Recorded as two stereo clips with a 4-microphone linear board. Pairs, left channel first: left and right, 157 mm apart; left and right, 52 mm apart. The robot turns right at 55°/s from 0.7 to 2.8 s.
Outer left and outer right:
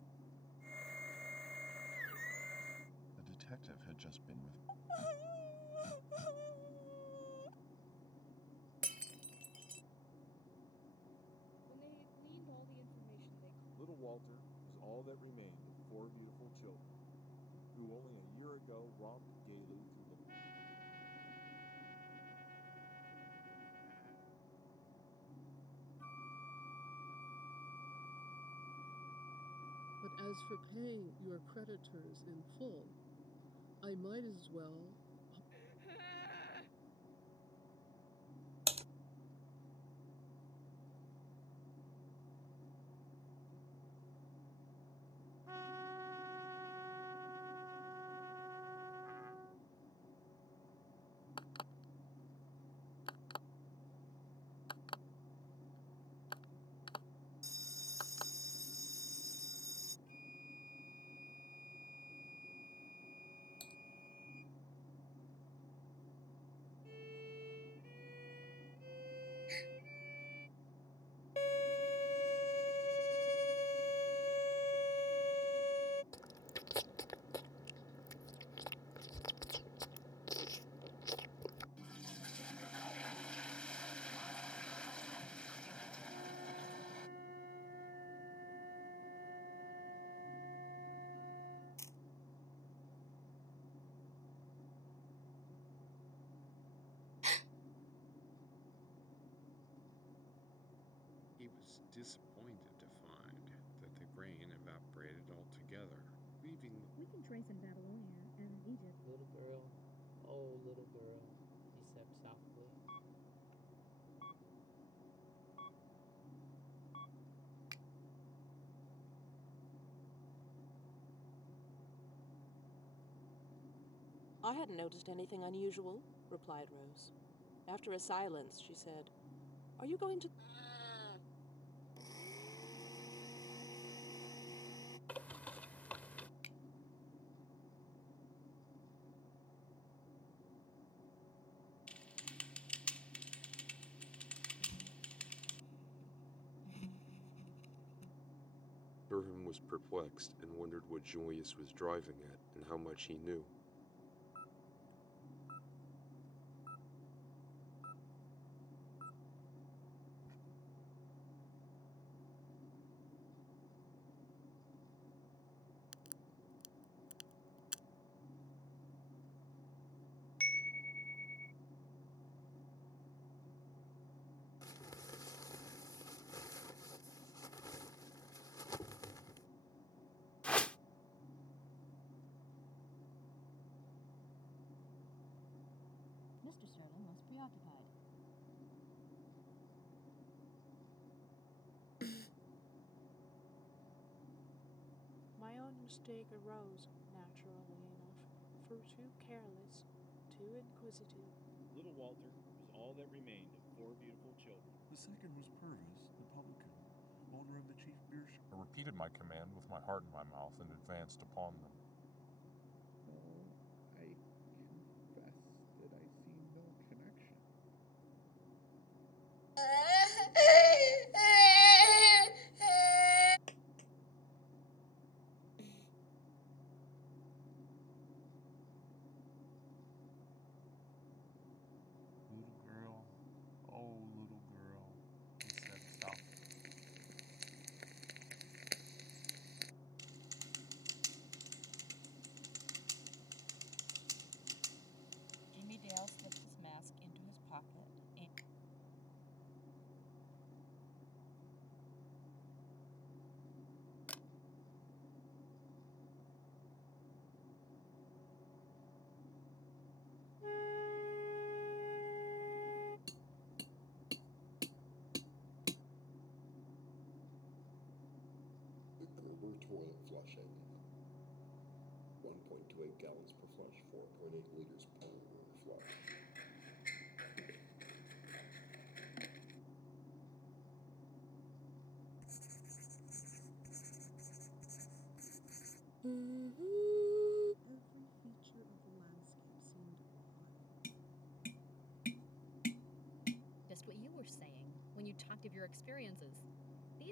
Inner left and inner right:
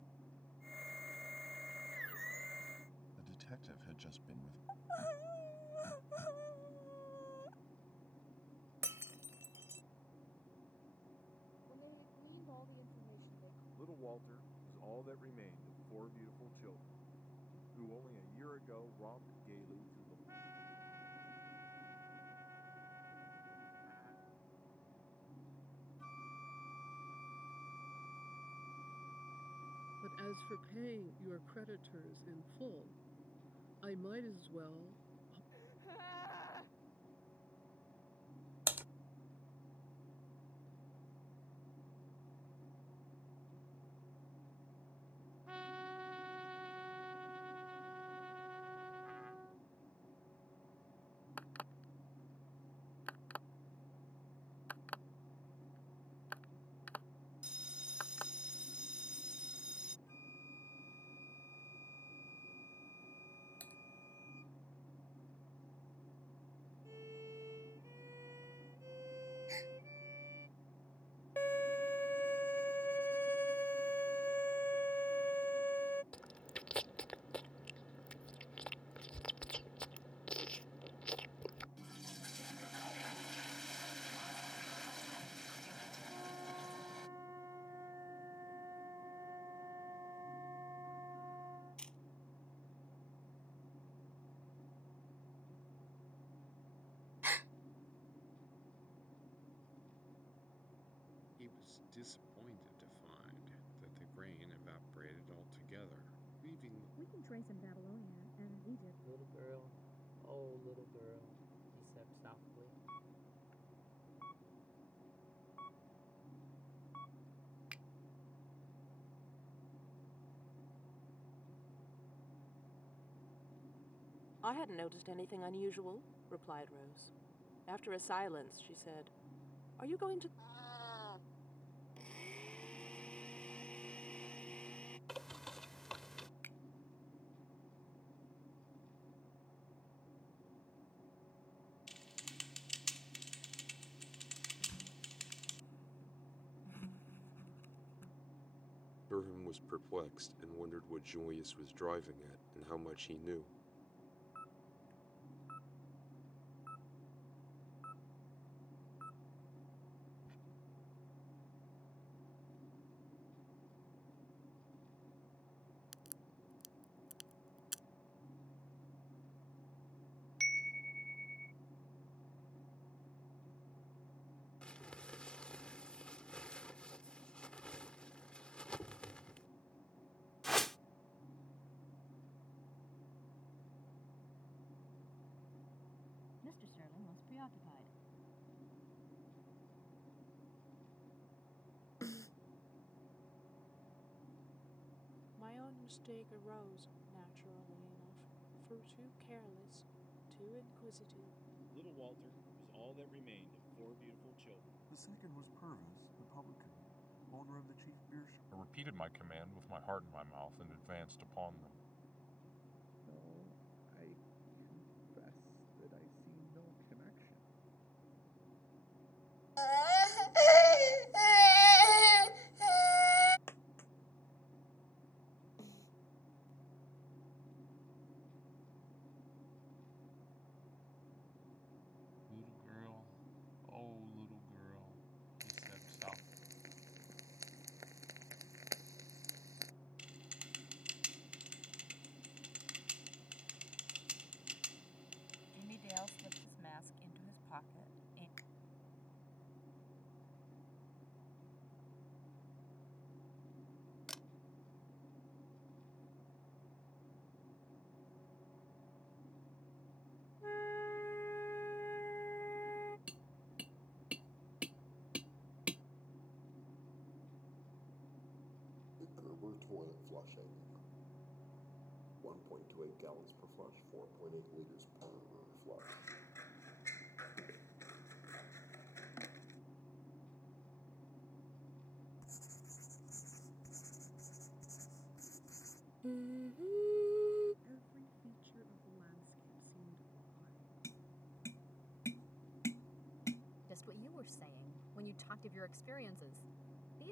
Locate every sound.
3.2 s a man speaking: 5° right (ahead or behind)
4.7 s crying: 50° left (ahead or behind)
8.8 s breaking glass: 55° right (ahead or behind)
11.7 s a woman speaking: 75° left (ahead or behind)
13.8 s a man speaking: 35° left (ahead or behind)
20.3 s a trumpet: 65° right (ahead or behind)
26.0 s a flute: 10° left (ahead or behind)
30.0 s a woman speaking: 30° right (ahead or behind)
35.5 s a gasp: 85° left
38.7 s typing on a keyboard: 40° right (ahead or behind)
45.5 s a trumpet: 20° right (ahead or behind)
51.4 s an alarm clock: 30° left (ahead or behind)
57.4 s a bell: 20° right (ahead or behind)
60.1 s a flute: 55° left (ahead or behind)
63.6 s typing on a keyboard: 30° left (ahead or behind)
66.8 s a violin: 75° right (ahead or behind)
69.5 s a gasp: 75° right (ahead or behind)
71.4 s a violin: 40° left (ahead or behind)
76.1 s chewing: 20° left (ahead or behind)
81.8 s a toilet flushing: 5° left (ahead or behind)
86.1 s a flute: 75° right (ahead or behind)
91.8 s a camera shutter: 15° left (ahead or behind)
97.2 s a gasp: 45° right (ahead or behind)
101.4 s a man speaking: centre (ahead or behind)
107.0 s a woman speaking: 60° left (ahead or behind)
109.0 s a man speaking: 50° right (ahead or behind)
112.9 s a camera shutter: 40° left (ahead or behind)
117.7 s a finger snap: 25° right (ahead or behind)
124.4 s a woman speaking: 35° left (ahead or behind)
130.4 s a cat meowing: 90° left
132.0 s a blender: 20° left (ahead or behind)
135.1 s a bird: 10° left (ahead or behind)
136.4 s a finger snap: 40° left (ahead or behind)
141.9 s typing on a keyboard: 5° left (ahead or behind)
144.6 s a squeak: 45° left (ahead or behind)
149.1 s a man speaking: 5° right (ahead or behind)
154.3 s a camera shutter: 30° left (ahead or behind)
160.3 s a squeak: 20° right (ahead or behind)
165.9 s a crack: 5° right (ahead or behind)
170.4 s a chime: 10° left (ahead or behind)
174.6 s crumpling: 20° left (ahead or behind)
180.4 s a whoosh: 5° left (ahead or behind)
186.4 s a woman speaking: 30° left (ahead or behind)
192.0 s a snare drum: 70° left (ahead or behind)
195.4 s a woman speaking: 5° left (ahead or behind)
201.7 s a man speaking: 10° right (ahead or behind)
204.9 s a man speaking: 75° left (ahead or behind)
208.5 s a man speaking: 25° right (ahead or behind)
213.1 s a man speaking: 55° right (ahead or behind)
219.6 s a baby crying: 65° left (ahead or behind)
223.5 s a dropped coin: 45° left (ahead or behind)
225.6 s a snare drum: 85° left
232.3 s a man speaking: 20° right (ahead or behind)
235.4 s frying: 90° right
240.0 s typing on a keyboard: 20° right (ahead or behind)
245.5 s a woman speaking: 40° left (ahead or behind)
248.4 s a finger snap: 60° left (ahead or behind)
254.1 s a camera shutter: 10° left (ahead or behind)
260.4 s a flute: 45° left (ahead or behind)
263.1 s tapping: 25° right (ahead or behind)
269.0 s a toilet flushing: 85° right
275.8 s scissors: 60° left (ahead or behind)
282.2 s writing: 80° left
286.0 s singing: 30° right (ahead or behind)
287.6 s a woman speaking: 30° right (ahead or behind)
290.8 s tapping: 65° left (ahead or behind)
293.7 s a woman speaking: 60° left (ahead or behind)